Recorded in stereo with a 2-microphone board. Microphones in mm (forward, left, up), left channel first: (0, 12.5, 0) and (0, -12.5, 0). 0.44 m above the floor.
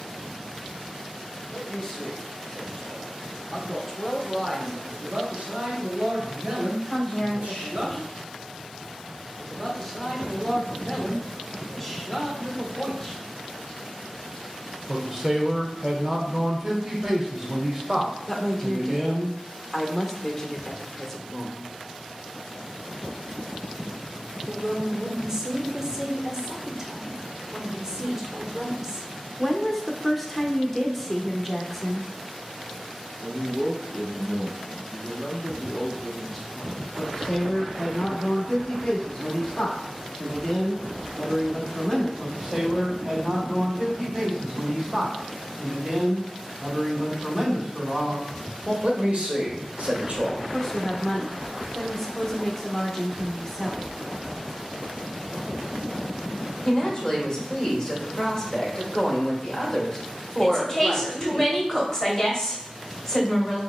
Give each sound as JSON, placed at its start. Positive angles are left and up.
{"t": 1.5, "sound": "a man speaking", "side_deg": 20, "distance_m": 2.0}
{"t": 4.9, "sound": "a man speaking", "side_deg": -55, "distance_m": 1.6}
{"t": 6.9, "sound": "a woman speaking", "side_deg": 30, "distance_m": 1.2}
{"t": 9.4, "sound": "a man speaking", "side_deg": 15, "distance_m": 1.0}
{"t": 14.9, "sound": "a man speaking", "side_deg": -25, "distance_m": 1.0}
{"t": 18.3, "sound": "a woman speaking", "side_deg": 10, "distance_m": 0.8}
{"t": 24.4, "sound": "a woman speaking", "side_deg": -25, "distance_m": 0.8}
{"t": 29.4, "sound": "a woman speaking", "side_deg": 5, "distance_m": 0.7}
{"t": 33.2, "sound": "a man speaking", "side_deg": 20, "distance_m": 0.9}
{"t": 37.0, "sound": "a man speaking", "side_deg": 25, "distance_m": 0.8}
{"t": 42.2, "sound": "a man speaking", "side_deg": -30, "distance_m": 2.0}
{"t": 48.8, "sound": "a man speaking", "side_deg": -55, "distance_m": 1.4}
{"t": 50.5, "sound": "a woman speaking", "side_deg": 10, "distance_m": 0.8}
{"t": 56.6, "sound": "a woman speaking", "side_deg": 25, "distance_m": 1.4}
{"t": 60.4, "sound": "a woman speaking", "side_deg": 20, "distance_m": 1.9}